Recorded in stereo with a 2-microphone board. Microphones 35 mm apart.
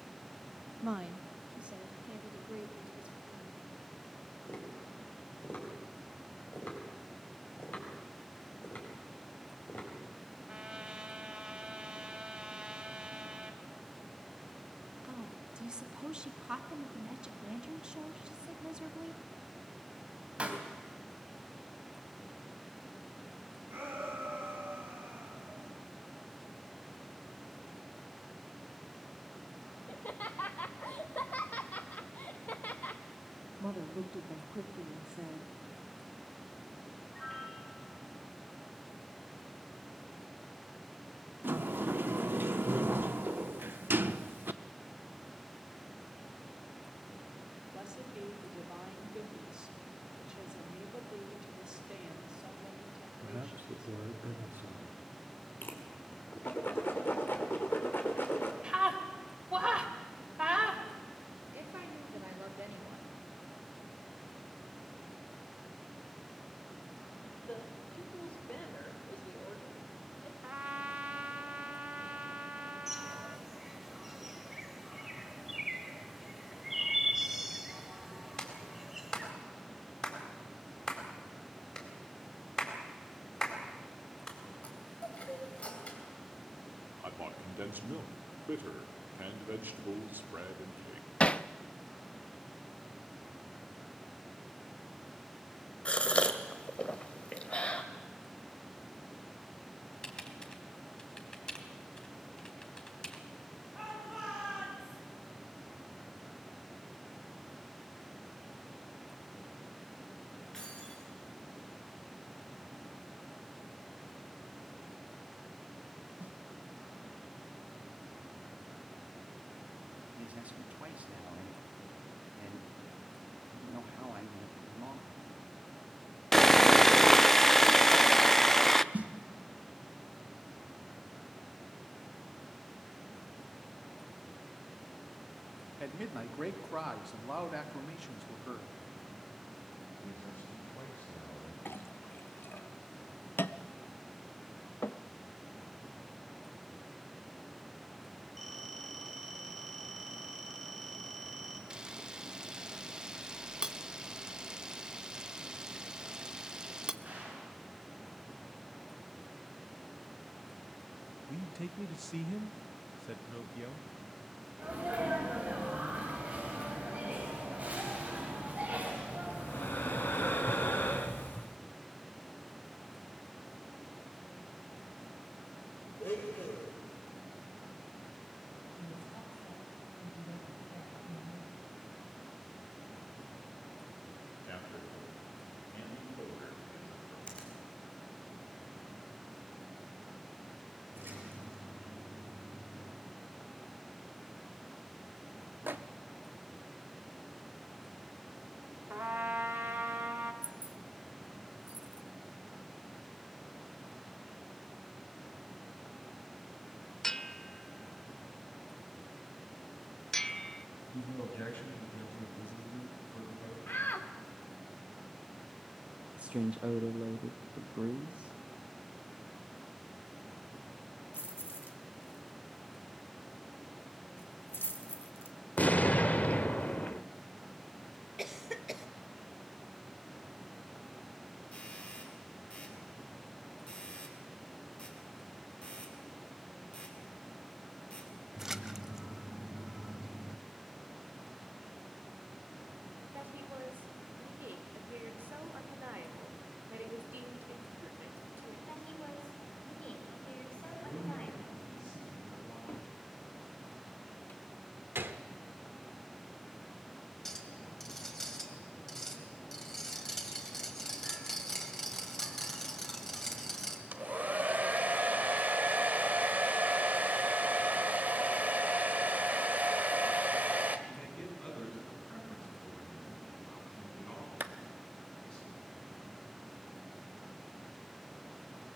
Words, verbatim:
Mine, she said, handed it gravely to his Oh, do you suppose she caught them at the Magic Lantern show? She said miserably. Mother looked at them quickly and said, Blessed be the divine goodness which has enabled thee to withstand so many temptations. Perhaps the Lord goodness. Ah! Wah! Ah! If I knew that I loved anyone. The People's Banner is the order. I bought condensed milk, bitter, canned vegetables, bread, and cake. He's asked me twice now, and, and I don't know how I'm going to put him off. At midnight, great cries and loud acclamations were heard. He's asked me twice now, and Will you take me to see him? Said Pinocchio. There's no objection to visiting for the vote. Strange odor loaded the breeze.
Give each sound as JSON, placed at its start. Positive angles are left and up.
{"t": 0.8, "sound": "a woman speaking", "side_deg": -15, "distance_m": 0.6}
{"t": 4.5, "sound": "tapping", "side_deg": 55, "distance_m": 5.0}
{"t": 10.5, "sound": "a trumpet", "side_deg": -25, "distance_m": 1.6}
{"t": 15.0, "sound": "a woman speaking", "side_deg": -20, "distance_m": 1.4}
{"t": 20.4, "sound": "a pop", "side_deg": -35, "distance_m": 3.5}
{"t": 23.7, "sound": "a shout", "side_deg": -80, "distance_m": 8.5}
{"t": 29.9, "sound": "laughter", "side_deg": 55, "distance_m": 0.7}
{"t": 33.6, "sound": "a woman speaking", "side_deg": -25, "distance_m": 1.1}
{"t": 37.1, "sound": "a piano", "side_deg": 10, "distance_m": 4.0}
{"t": 41.4, "sound": "a sliding door", "side_deg": -70, "distance_m": 0.7}
{"t": 47.7, "sound": "a woman speaking", "side_deg": -20, "distance_m": 2.5}
{"t": 53.2, "sound": "a man speaking", "side_deg": -65, "distance_m": 1.2}
{"t": 55.6, "sound": "a whoosh", "side_deg": 75, "distance_m": 2.5}
{"t": 58.6, "sound": "a scream", "side_deg": -25, "distance_m": 2.5}
{"t": 61.5, "sound": "a woman speaking", "side_deg": -60, "distance_m": 3.5}
{"t": 67.4, "sound": "a woman speaking", "side_deg": 35, "distance_m": 3.0}
{"t": 70.4, "sound": "a trumpet", "side_deg": -40, "distance_m": 0.6}
{"t": 72.9, "sound": "a bird", "side_deg": -10, "distance_m": 1.3}
{"t": 78.4, "sound": "a clap", "side_deg": 25, "distance_m": 4.0}
{"t": 84.6, "sound": "a chime", "side_deg": 35, "distance_m": 3.0}
{"t": 87.0, "sound": "a man speaking", "side_deg": -65, "distance_m": 1.6}
{"t": 91.2, "sound": "hammering", "side_deg": 35, "distance_m": 0.6}
{"t": 95.8, "sound": "a gasp", "side_deg": 35, "distance_m": 1.8}
{"t": 100.0, "sound": "typing on a keyboard", "side_deg": 25, "distance_m": 2.0}
{"t": 103.8, "sound": "a shout", "side_deg": -10, "distance_m": 9.0}
{"t": 110.5, "sound": "keys jangling", "side_deg": 10, "distance_m": 7.0}
{"t": 116.2, "sound": "a snare drum", "side_deg": -50, "distance_m": 0.9}
{"t": 120.2, "sound": "a man speaking", "side_deg": -40, "distance_m": 1.6}
{"t": 126.3, "sound": "sawing", "side_deg": 5, "distance_m": 0.6}
{"t": 128.9, "sound": "a snare drum", "side_deg": -50, "distance_m": 1.3}
{"t": 135.8, "sound": "a man speaking", "side_deg": -5, "distance_m": 1.4}
{"t": 140.0, "sound": "a man speaking", "side_deg": 80, "distance_m": 3.0}
{"t": 141.7, "sound": "a clink", "side_deg": 80, "distance_m": 0.6}
{"t": 148.4, "sound": "a phone ringing", "side_deg": 0, "distance_m": 2.5}
{"t": 151.7, "sound": "a camera shutter", "side_deg": -20, "distance_m": 1.0}
{"t": 157.0, "sound": "a gunshot", "side_deg": -40, "distance_m": 8.0}
{"t": 161.3, "sound": "a man speaking", "side_deg": 5, "distance_m": 0.5}
{"t": 164.6, "sound": "a sneeze", "side_deg": -45, "distance_m": 5.0}
{"t": 169.3, "sound": "breathing", "side_deg": 70, "distance_m": 1.8}
{"t": 176.0, "sound": "a blender", "side_deg": 75, "distance_m": 3.5}
{"t": 178.8, "sound": "a woman speaking", "side_deg": 65, "distance_m": 4.0}
{"t": 184.4, "sound": "a man speaking", "side_deg": 50, "distance_m": 5.5}
{"t": 187.3, "sound": "a finger snap", "side_deg": 30, "distance_m": 4.5}
{"t": 190.9, "sound": "a splash", "side_deg": -90, "distance_m": 7.5}
{"t": 195.7, "sound": "a microwave", "side_deg": -70, "distance_m": 0.9}
{"t": 198.9, "sound": "a trumpet", "side_deg": -65, "distance_m": 2.0}
{"t": 200.4, "sound": "keys jangling", "side_deg": -45, "distance_m": 0.6}
{"t": 207.0, "sound": "a bell", "side_deg": 15, "distance_m": 0.5}
{"t": 210.9, "sound": "a man speaking", "side_deg": 65, "distance_m": 5.5}
{"t": 213.7, "sound": "a shout", "side_deg": 70, "distance_m": 2.5}
{"t": 216.2, "sound": "a man speaking", "side_deg": -35, "distance_m": 0.7}
{"t": 221.1, "sound": "keys jangling", "side_deg": 80, "distance_m": 1.7}
{"t": 225.6, "sound": "an explosion", "side_deg": 45, "distance_m": 0.6}
{"t": 228.2, "sound": "a cough", "side_deg": -5, "distance_m": 1.0}
{"t": 231.5, "sound": "a doorbell", "side_deg": 40, "distance_m": 4.0}
{"t": 238.3, "sound": "a splash", "side_deg": -15, "distance_m": 0.9}
{"t": 243.1, "sound": "a woman speaking", "side_deg": -60, "distance_m": 2.5}
{"t": 248.7, "sound": "a woman speaking", "side_deg": 35, "distance_m": 5.0}
{"t": 250.6, "sound": "a man speaking", "side_deg": -5, "distance_m": 10.0}
{"t": 252.7, "sound": "a cupboard door", "side_deg": 55, "distance_m": 1.6}
{"t": 254.9, "sound": "a gunshot", "side_deg": -90, "distance_m": 1.1}
{"t": 257.2, "sound": "a clink", "side_deg": 15, "distance_m": 2.5}
{"t": 263.9, "sound": "a hair dryer", "side_deg": -50, "distance_m": 1.3}
{"t": 270.9, "sound": "a man speaking", "side_deg": 20, "distance_m": 8.5}
{"t": 274.4, "sound": "a clap", "side_deg": -65, "distance_m": 1.1}